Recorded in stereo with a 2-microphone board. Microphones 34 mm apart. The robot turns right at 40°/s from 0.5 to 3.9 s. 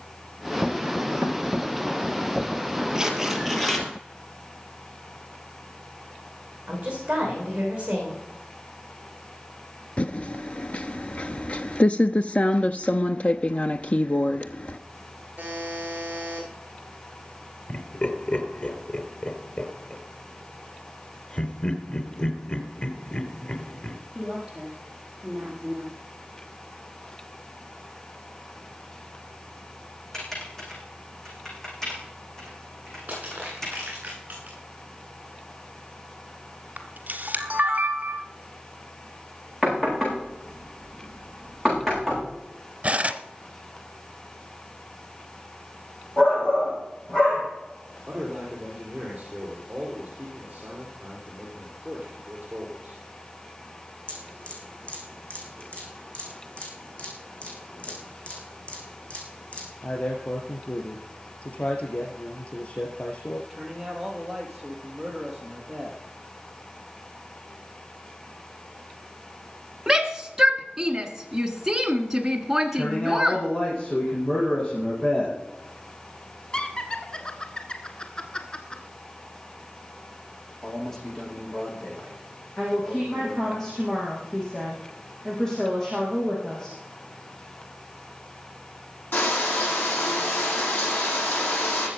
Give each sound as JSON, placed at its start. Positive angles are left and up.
{"t": 1.2, "sound": "a thud", "side_deg": -80, "distance_m": 3.0}
{"t": 3.0, "sound": "tearing paper", "azimuth_deg": -25, "distance_m": 2.5}
{"t": 6.7, "sound": "a woman speaking", "side_deg": -35, "distance_m": 8.0}
{"t": 10.0, "sound": "typing on a keyboard", "side_deg": 40, "distance_m": 0.7}
{"t": 15.4, "sound": "a buzzer", "side_deg": -55, "distance_m": 10.0}
{"t": 17.7, "sound": "laughter", "side_deg": 45, "distance_m": 2.5}
{"t": 24.1, "sound": "a woman speaking", "side_deg": -20, "distance_m": 4.0}
{"t": 30.1, "sound": "typing on a keyboard", "side_deg": 10, "distance_m": 6.5}
{"t": 33.1, "sound": "crushing", "side_deg": -50, "distance_m": 9.5}
{"t": 36.8, "sound": "a camera shutter", "side_deg": -50, "distance_m": 1.3}
{"t": 39.6, "sound": "knocking", "side_deg": 0, "distance_m": 7.5}
{"t": 42.8, "sound": "cutlery clinking", "side_deg": -35, "distance_m": 0.9}
{"t": 46.2, "sound": "a shout", "side_deg": 20, "distance_m": 6.0}
{"t": 48.1, "sound": "a man speaking", "side_deg": -30, "distance_m": 4.5}
{"t": 54.1, "sound": "dripping", "side_deg": 30, "distance_m": 5.0}
{"t": 59.8, "sound": "a man speaking", "side_deg": 45, "distance_m": 5.0}
{"t": 63.5, "sound": "a man speaking", "side_deg": -5, "distance_m": 4.0}
{"t": 69.9, "sound": "a shout", "side_deg": -10, "distance_m": 1.3}
{"t": 72.7, "sound": "a man speaking", "side_deg": 15, "distance_m": 5.0}
{"t": 76.5, "sound": "laughter", "side_deg": 30, "distance_m": 1.4}
{"t": 80.6, "sound": "a man speaking", "side_deg": 5, "distance_m": 6.5}
{"t": 82.6, "sound": "a woman speaking", "side_deg": 10, "distance_m": 5.0}
{"t": 89.1, "sound": "frying", "side_deg": 75, "distance_m": 6.0}